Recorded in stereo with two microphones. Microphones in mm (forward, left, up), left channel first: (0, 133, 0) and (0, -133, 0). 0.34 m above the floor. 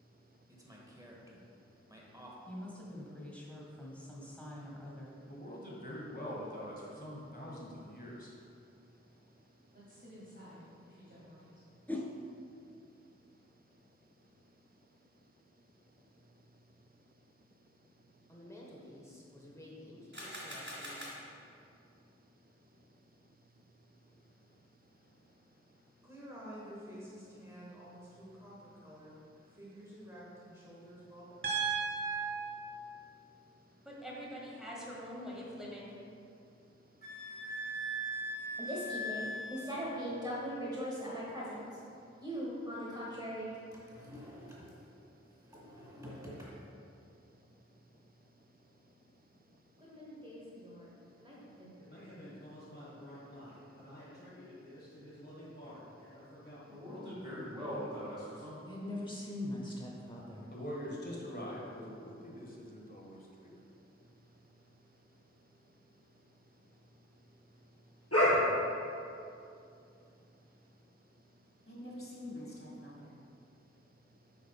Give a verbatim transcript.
It's my character, my off. You must have been pretty sure from some sign or other. The world did very well without us for some thousands of years. Let's sit inside, if you don't mind. On the mantelpiece was a radiant clear-eyed, their faces tanned almost to a copper color, figures erect and shoulders well up. But everybody has her own way of living. And this evening, instead of being doubly rejoiced at my presence, you, on the contrary, good many days before, night had been may have been caused by the bright light, but I attributed this to his loving heart. The world did very well without us for some. We had never seen my stepfather. The warriors just arrived. This isn't always true. I had never seen my stepfather.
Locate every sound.
0.5 s a man speaking: 15° right (ahead or behind), 1.3 m
2.5 s a woman speaking: 5° left (ahead or behind), 1.7 m
5.3 s a man speaking: 35° left (ahead or behind), 1.8 m
9.7 s a woman speaking: 45° right (ahead or behind), 1.7 m
11.9 s a whoosh: 5° left (ahead or behind), 0.9 m
18.3 s a woman speaking: 10° left (ahead or behind), 1.1 m
20.1 s a camera shutter: 45° right (ahead or behind), 2.5 m
26.0 s a woman speaking: 10° right (ahead or behind), 1.4 m
31.4 s a piano: 45° right (ahead or behind), 1.9 m
33.9 s a woman speaking: centre (ahead or behind), 1.6 m
37.0 s a flute: 35° left (ahead or behind), 1.2 m
38.6 s a woman speaking: 15° right (ahead or behind), 1.3 m
43.7 s a drawer: 15° right (ahead or behind), 1.8 m
49.8 s a woman speaking: 20° right (ahead or behind), 1.5 m
51.8 s a man speaking: 50° left (ahead or behind), 1.8 m
56.7 s a man speaking: 15° right (ahead or behind), 1.9 m
58.7 s a woman speaking: 20° left (ahead or behind), 0.8 m
60.5 s a man speaking: 40° left (ahead or behind), 1.7 m
62.0 s a man speaking: 35° left (ahead or behind), 1.2 m
68.1 s a dog barking: 65° left (ahead or behind), 2.5 m
71.7 s a woman speaking: 50° left (ahead or behind), 1.8 m